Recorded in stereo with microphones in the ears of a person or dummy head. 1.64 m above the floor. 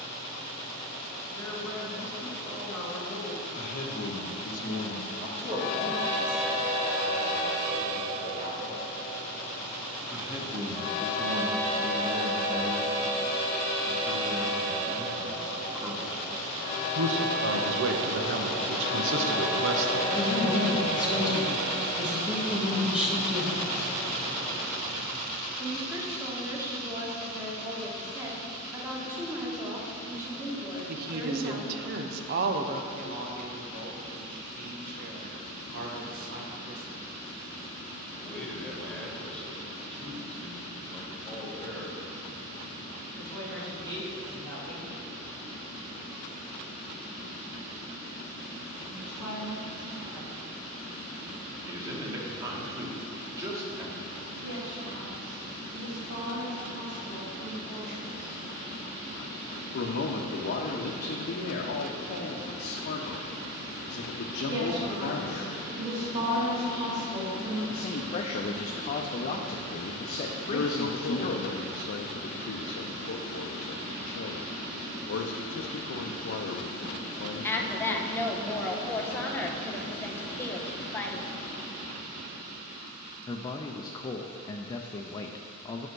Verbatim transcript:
Elizabeth Stroller was at Oleg's set about two miles off Michigan Ward, Became this turned down. intense, all of it. Elongated bolt into the main trailer, carbon cyclicity. Weighted at my address in Massachusetts, you might call there. That's why you're engaged and not waiting. That's why I like to talk. He's in the nick of time, too. Just in time. Yes, Charles. As far as possible, reinforcements. For a moment, the wire lips in the air, all foam and sparkling, as if it would jump yes, over the barrier. As far as possible, the same pressure which has caused the rock to cave is set free from the humidity. Or is it statistical inquiry? After that, no moral force on earth could have prevented Theo from finding it. Her body was cold and deathly white, all the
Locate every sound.
1.3 s a woman speaking: 15° left (ahead or behind), 2.5 m
3.5 s a man speaking: 45° left (ahead or behind), 1.7 m
5.2 s a man speaking: 45° right (ahead or behind), 3 m
10.1 s a man speaking: 10° right (ahead or behind), 1.1 m
16.9 s a man speaking: 70° right (ahead or behind), 1.2 m
20.1 s a woman speaking: 10° right (ahead or behind), 3 m
25.6 s a woman speaking: 15° right (ahead or behind), 1.6 m
30.9 s a woman speaking: 55° right (ahead or behind), 0.9 m
32.9 s a man speaking: 55° right (ahead or behind), 1.9 m
38.1 s a man speaking: 5° left (ahead or behind), 2.5 m
43.2 s a woman speaking: 55° right (ahead or behind), 3 m
48.9 s a woman speaking: 10° right (ahead or behind), 2.5 m
51.7 s a man speaking: 15° right (ahead or behind), 1.6 m
54.4 s a woman speaking: 85° right, 3 m
59.7 s a man speaking: 65° left (ahead or behind), 0.8 m
64.5 s a woman speaking: 25° right (ahead or behind), 1.9 m
67.7 s a man speaking: 40° left (ahead or behind), 0.6 m
70.5 s a man speaking: 80° left, 0.7 m
77.4 s a woman speaking: 10° left (ahead or behind), 1.2 m
83.3 s a man speaking: 25° left (ahead or behind), 0.5 m